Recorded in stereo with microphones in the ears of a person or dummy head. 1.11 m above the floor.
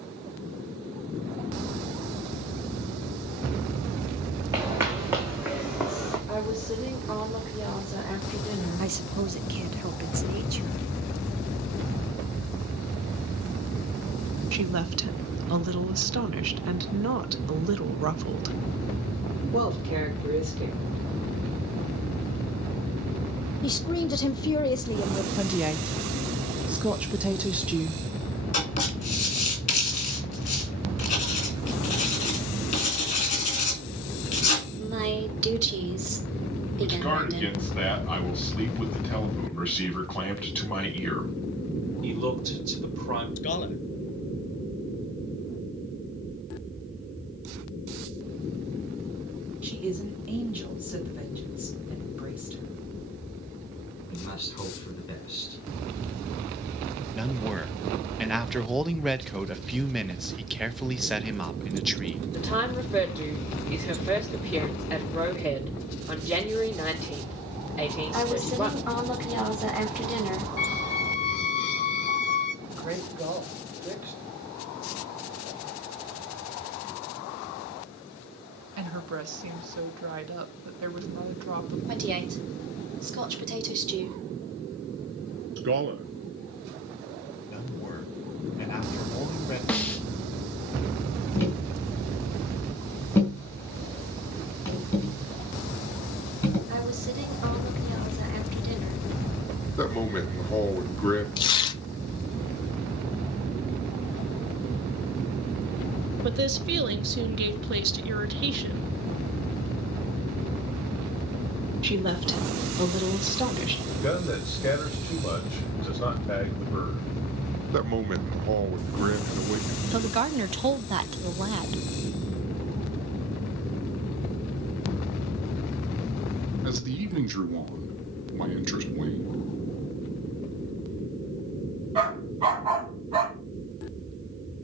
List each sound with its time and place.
4.5 s footsteps: 15° right (ahead or behind), 5 m; by 6.2 s centre (ahead or behind), 3 m
6.3 s a woman speaking: 5° right (ahead or behind), 4.5 m
8.8 s a woman speaking: 50° right (ahead or behind), 0.8 m
14.5 s a woman speaking: 80° right, 1.1 m
19.5 s a man speaking: 30° right (ahead or behind), 4 m
23.6 s a woman speaking: 20° left (ahead or behind), 0.9 m
25.4 s a woman speaking: 5° right (ahead or behind), 0.5 m
28.5 s writing: 35° left (ahead or behind), 1.9 m
34.8 s a woman speaking: 40° right (ahead or behind), 3 m
36.8 s a man speaking: 10° left (ahead or behind), 5.5 m
42.0 s a man speaking: 65° right (ahead or behind), 3 m
43.4 s a man speaking: 40° left (ahead or behind), 1.1 m
49.6 s a woman speaking: 10° right (ahead or behind), 5.5 m
54.0 s a man speaking: 20° left (ahead or behind), 3.5 m
57.1 s a man speaking: centre (ahead or behind), 0.7 m
62.3 s a woman speaking: 5° right (ahead or behind), 2 m
68.1 s a woman speaking: 5° right (ahead or behind), 6.5 m
70.6 s a squeak: 30° left (ahead or behind), 0.7 m
72.6 s a man speaking: 15° right (ahead or behind), 3.5 m
78.8 s a woman speaking: 85° right, 1.4 m
81.9 s a woman speaking: 45° right (ahead or behind), 2.5 m
85.6 s a man speaking: 55° right (ahead or behind), 0.7 m
87.5 s a man speaking: 15° left (ahead or behind), 2.5 m
89.7 s a snare drum: 10° left (ahead or behind), 1.2 m
91.3 s tapping: 15° left (ahead or behind), 4 m
96.7 s a woman speaking: 50° right (ahead or behind), 3 m
99.8 s a man speaking: 15° left (ahead or behind), 2 m
101.4 s tearing paper: 25° left (ahead or behind), 0.6 m
106.2 s a woman speaking: 55° right (ahead or behind), 1.5 m
111.8 s a woman speaking: 25° right (ahead or behind), 3 m
113.9 s a man speaking: 5° left (ahead or behind), 4.5 m
117.7 s a man speaking: 60° right (ahead or behind), 0.7 m
119.9 s a woman speaking: 35° right (ahead or behind), 0.6 m
126.6 s a man speaking: 70° right (ahead or behind), 1.9 m
131.9 s a dog barking: 30° right (ahead or behind), 2.5 m